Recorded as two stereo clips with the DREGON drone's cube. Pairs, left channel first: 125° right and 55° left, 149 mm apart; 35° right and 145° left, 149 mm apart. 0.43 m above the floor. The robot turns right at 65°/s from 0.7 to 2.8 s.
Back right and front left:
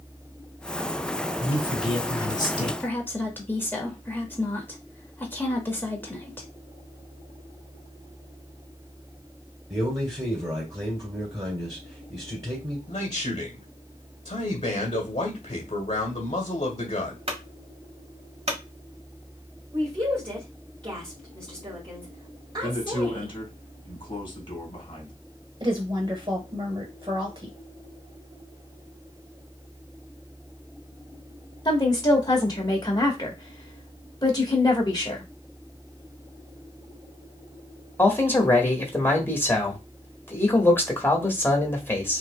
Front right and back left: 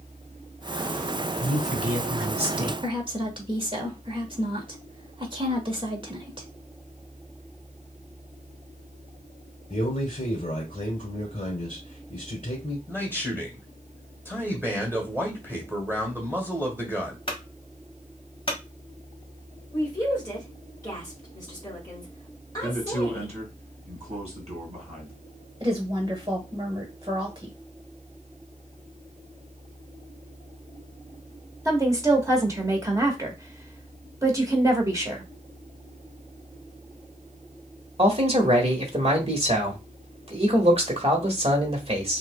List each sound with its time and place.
1.4 s a man speaking: 115° left, 1.7 m; by 2.7 s 160° right, 1.7 m
2.8 s a woman speaking: 170° left, 1.3 m
9.7 s a man speaking: straight ahead, 1.5 m
12.9 s a man speaking: 145° right, 1.8 m
17.3 s a clunk: 15° left, 1.4 m
19.7 s a woman speaking: 20° left, 1.7 m
22.6 s a man speaking: 175° right, 3 m
25.6 s a woman speaking: 100° left, 1.4 m
31.6 s a woman speaking: 165° right, 1.4 m
38.0 s a man speaking: 165° left, 1.4 m